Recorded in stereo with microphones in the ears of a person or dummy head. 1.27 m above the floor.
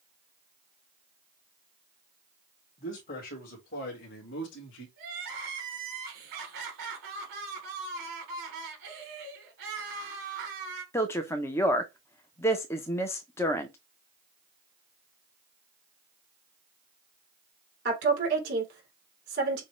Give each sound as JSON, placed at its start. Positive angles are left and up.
{"t": 2.8, "sound": "a man speaking", "side_deg": 35, "distance_m": 2.5}
{"t": 5.0, "sound": "crying", "side_deg": -60, "distance_m": 3.5}
{"t": 10.9, "sound": "a woman speaking", "side_deg": 10, "distance_m": 0.8}
{"t": 17.9, "sound": "a woman speaking", "side_deg": -55, "distance_m": 3.0}